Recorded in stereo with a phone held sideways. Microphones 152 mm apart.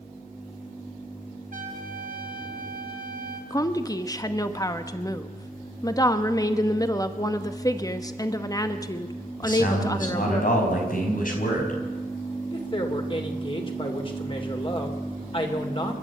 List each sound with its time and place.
1.5 s a trumpet: 65° right (ahead or behind), 3 m
3.5 s a woman speaking: 25° left (ahead or behind), 1.0 m
9.4 s a man speaking: 65° left (ahead or behind), 5.5 m
12.5 s a woman speaking: 35° left (ahead or behind), 2.5 m